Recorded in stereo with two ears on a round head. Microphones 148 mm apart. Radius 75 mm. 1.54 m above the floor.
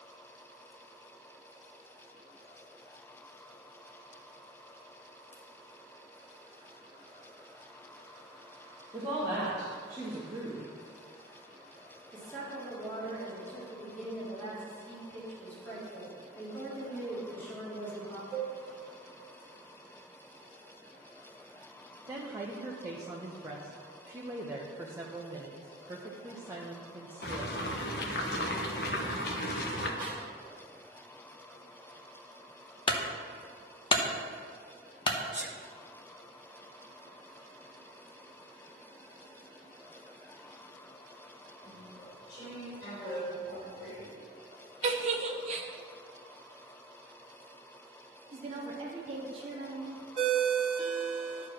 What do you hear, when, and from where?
5.3 s a ringtone: 50° left (ahead or behind), 3 m
8.9 s a woman speaking: 20° right (ahead or behind), 1.7 m
12.1 s a woman speaking: 10° left (ahead or behind), 3.5 m
18.3 s a cowbell: 50° right (ahead or behind), 3 m
22.1 s a woman speaking: 20° right (ahead or behind), 0.8 m
27.2 s boiling: 60° left (ahead or behind), 1.1 m
30.0 s a snare drum: 25° right (ahead or behind), 3.5 m
32.9 s a clunk: 30° left (ahead or behind), 0.9 m
35.3 s a sneeze: 10° right (ahead or behind), 1.1 m
41.6 s chewing: 30° left (ahead or behind), 3 m
44.8 s a giggle: 45° right (ahead or behind), 0.9 m
48.3 s a woman speaking: 35° right (ahead or behind), 1.0 m
50.2 s a ringtone: 35° right (ahead or behind), 1.0 m